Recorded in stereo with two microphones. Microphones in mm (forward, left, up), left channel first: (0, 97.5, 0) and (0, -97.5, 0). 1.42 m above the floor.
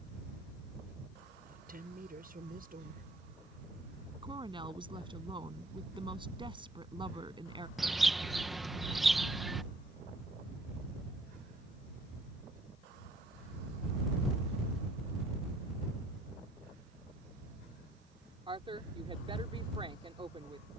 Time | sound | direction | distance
1.4 | a woman speaking | 50° right (ahead or behind) | ?
4.2 | a woman speaking | 25° right (ahead or behind) | ?
7.8 | a bird | centre (ahead or behind) | ?
18.5 | a woman speaking | 25° right (ahead or behind) | ?